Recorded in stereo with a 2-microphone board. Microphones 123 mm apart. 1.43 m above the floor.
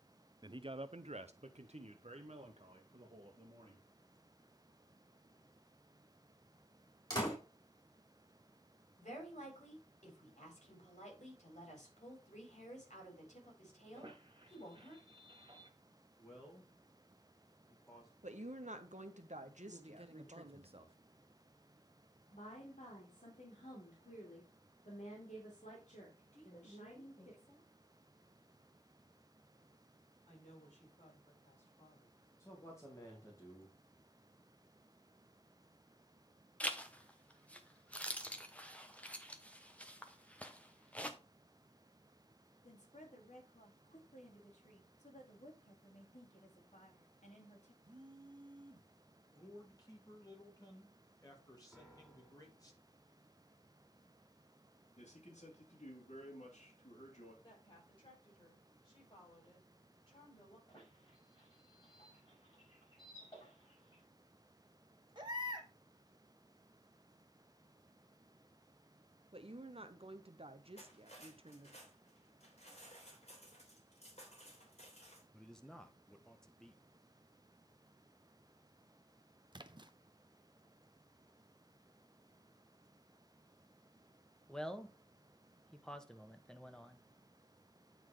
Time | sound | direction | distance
0.4 | a man speaking | 35° right (ahead or behind) | 0.5 m
7.1 | a door slam | 35° left (ahead or behind) | 3.5 m
9.0 | a woman speaking | 75° left (ahead or behind) | 4 m
14.0 | a squeak | 40° right (ahead or behind) | 1.5 m
16.2 | a man speaking | 30° left (ahead or behind) | 2.5 m
18.2 | a woman speaking | 75° right (ahead or behind) | 1.2 m
19.7 | a man speaking | 55° right (ahead or behind) | 1.1 m
22.3 | a woman speaking | 80° left | 2.5 m
26.3 | a woman speaking | 70° left (ahead or behind) | 7 m
30.3 | a woman speaking | 65° left (ahead or behind) | 6 m
32.4 | a man speaking | 25° left (ahead or behind) | 2 m
36.6 | a zipper | 10° left (ahead or behind) | 1.0 m
42.6 | a woman speaking | 75° left (ahead or behind) | 2.5 m
47.8 | a phone buzzing | 40° right (ahead or behind) | 1.2 m
49.3 | a man speaking | 30° left (ahead or behind) | 2 m
51.7 | a piano | 5° left (ahead or behind) | 2.5 m
55.0 | a man speaking | 70° left (ahead or behind) | 2.5 m
57.4 | a woman speaking | 45° left (ahead or behind) | 6.5 m
60.7 | a squeak | 45° left (ahead or behind) | 6 m
65.2 | a baby crying | 40° right (ahead or behind) | 2 m
69.3 | a woman speaking | 50° right (ahead or behind) | 0.7 m
70.8 | cutlery clinking | 60° left (ahead or behind) | 3 m
75.3 | a man speaking | 5° left (ahead or behind) | 1.1 m
79.5 | a splash | 40° right (ahead or behind) | 0.7 m
84.5 | a man speaking | 5° left (ahead or behind) | 1.0 m